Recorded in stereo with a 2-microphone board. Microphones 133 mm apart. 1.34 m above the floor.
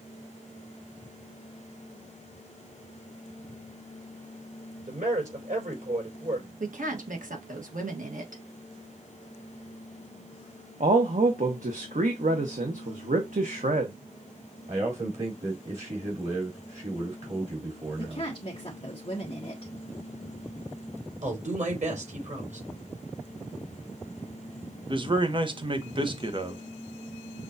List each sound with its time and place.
4.9 s a man speaking: 70° right (ahead or behind), 4 m
6.6 s a woman speaking: 80° right, 1.4 m
10.8 s a man speaking: 75° right (ahead or behind), 1.0 m
14.7 s a man speaking: 60° right (ahead or behind), 2.5 m
18.0 s a woman speaking: 45° left (ahead or behind), 1.1 m
21.2 s a woman speaking: 65° right (ahead or behind), 3.5 m
24.9 s a man speaking: 35° right (ahead or behind), 0.9 m